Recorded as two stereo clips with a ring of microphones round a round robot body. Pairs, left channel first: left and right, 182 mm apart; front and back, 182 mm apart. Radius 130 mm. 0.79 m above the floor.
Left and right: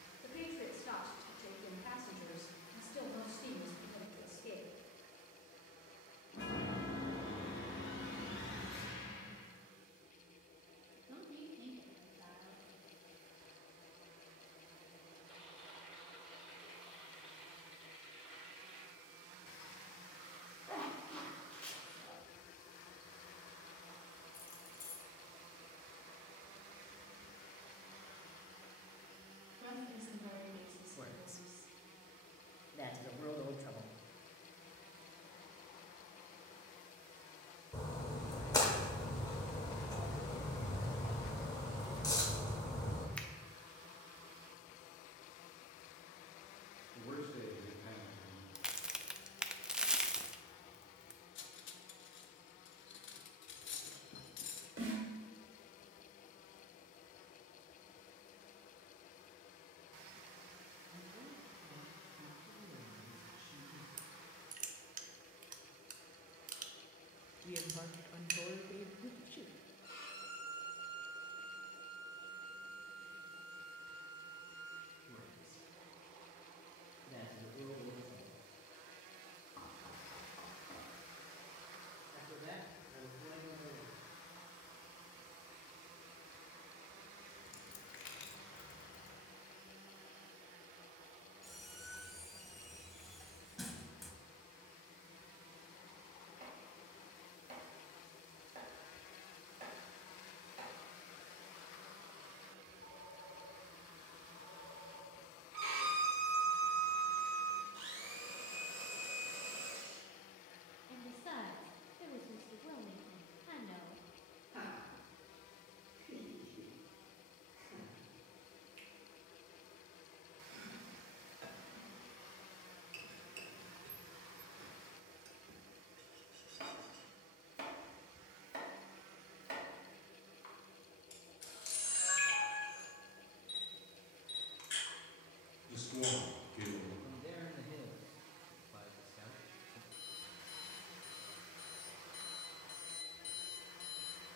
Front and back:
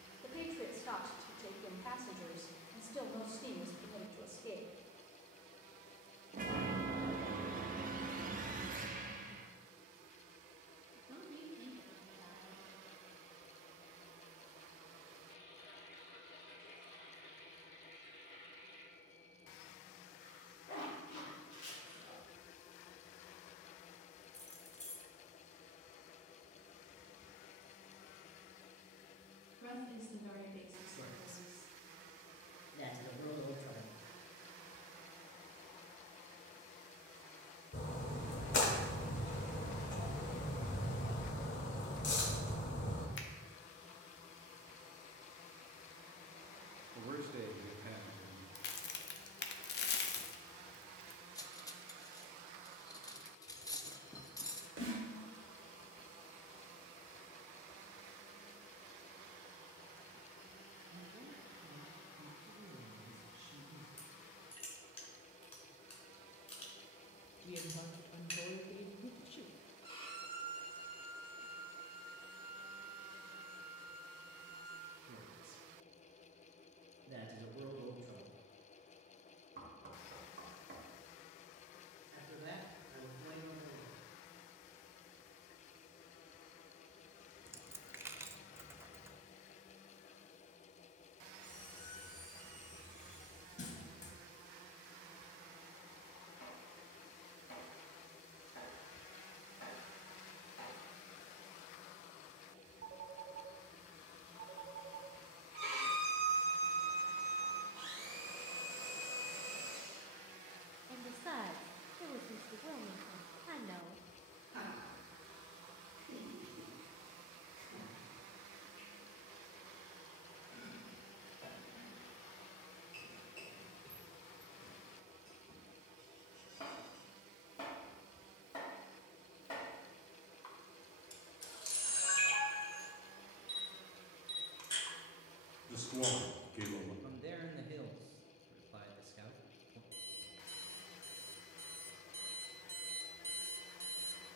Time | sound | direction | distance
0.2 | a woman speaking | 75° left | 2 m
6.3 | a chime | 135° left | 0.9 m
11.1 | a woman speaking | 140° right | 0.8 m
15.3 | typing on a keyboard | straight ahead | 3 m
20.7 | a zipper | 5° left | 2 m
24.3 | keys jangling | 50° left | 1.0 m
29.6 | a woman speaking | 35° right | 3 m
30.9 | a man speaking | 15° left | 1.3 m
37.7 | a splash | 20° left | 1.5 m
43.2 | a finger snap | 5° left | 0.9 m
47.0 | a man speaking | 145° left | 1.0 m
48.5 | a crack | 5° right | 0.6 m
51.4 | cutlery clinking | 70° left | 0.7 m
54.8 | a snare drum | 135° right | 1.5 m
60.9 | a woman speaking | 155° right | 0.9 m
64.0 | crushing | 60° right | 0.6 m
67.4 | a woman speaking | 15° left | 0.7 m
69.8 | a violin | 60° left | 2 m
75.1 | a man speaking | 160° left | 1.2 m
79.6 | knocking | 165° left | 1.5 m
82.1 | a man speaking | 165° right | 1.7 m
87.5 | a dropped coin | 100° left | 0.5 m
91.4 | a squeak | straight ahead | 0.7 m
96.4 | chopping | 45° right | 3 m
102.8 | a phone ringing | 150° left | 0.8 m
105.5 | a violin | 115° right | 1.0 m
107.7 | a blender | 120° right | 1.0 m
110.9 | a woman speaking | 110° left | 0.6 m
114.5 | laughter | 170° right | 1.7 m
118.8 | a finger snap | 75° right | 1.4 m
120.5 | chopping | 75° right | 0.8 m
126.6 | chopping | 70° right | 2 m
130.4 | a camera shutter | 65° left | 1.8 m
135.7 | a man speaking | 75° left | 1.5 m
137.0 | a man speaking | 175° left | 0.7 m
139.9 | an alarm clock | 105° left | 0.8 m